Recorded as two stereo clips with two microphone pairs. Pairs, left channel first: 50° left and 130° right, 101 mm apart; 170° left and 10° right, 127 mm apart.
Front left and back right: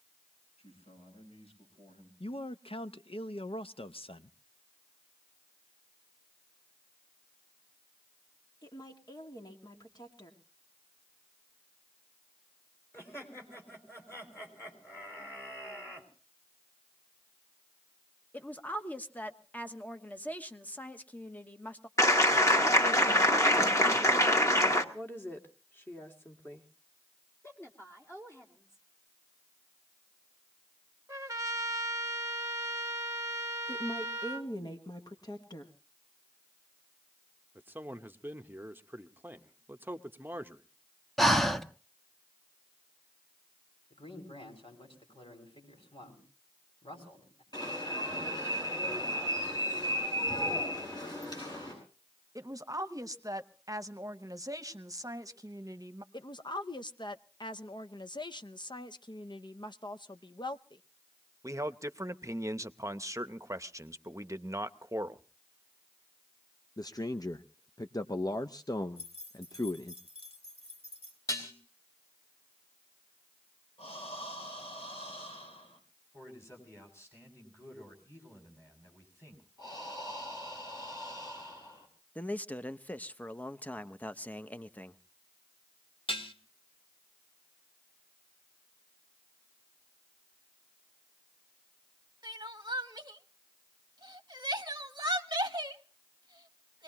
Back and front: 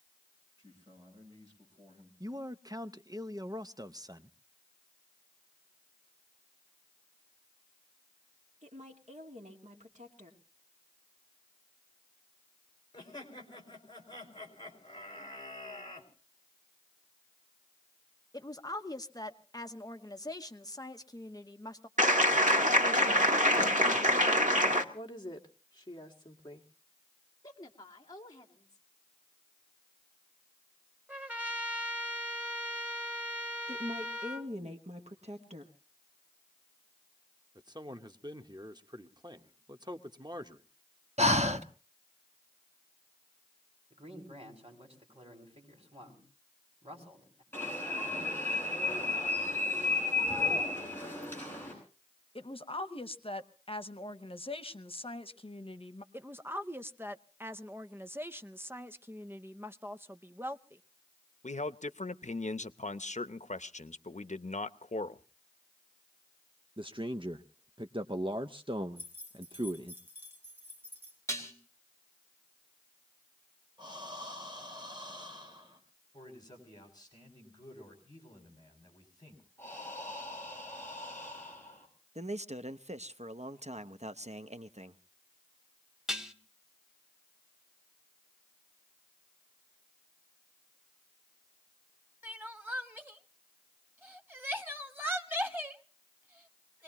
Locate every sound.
0.6 s a man speaking: 45° left, 9.5 m
2.2 s a man speaking: 50° left, 0.7 m
8.6 s a woman speaking: 5° left, 2 m
12.9 s laughter: 115° left, 5 m
18.3 s a woman speaking: 120° left, 1.0 m
22.0 s a clap: 10° right, 1.5 m
24.9 s a woman speaking: 115° left, 2 m
27.4 s a woman speaking: 115° left, 2 m
31.1 s a trumpet: 85° right, 1.2 m
33.7 s a woman speaking: 5° left, 1.4 m
37.5 s a man speaking: 65° right, 1.0 m
41.2 s breathing: 40° right, 1.0 m
43.9 s a man speaking: 30° left, 5.5 m
47.5 s an alarm: 95° left, 9.5 m
52.4 s a woman speaking: 170° right, 0.9 m
56.1 s a woman speaking: 60° left, 0.6 m
61.4 s a man speaking: 175° left, 0.7 m
66.8 s a man speaking: 15° left, 0.6 m
69.0 s keys jangling: 60° left, 2.5 m
71.3 s dishes clattering: 105° left, 3.5 m
73.8 s breathing: 40° left, 3 m
76.1 s a man speaking: 110° left, 6 m
79.6 s breathing: 95° left, 5 m
82.2 s a man speaking: 25° right, 0.6 m
86.1 s dishes clattering: 75° left, 1.5 m
92.2 s crying: 85° right, 1.1 m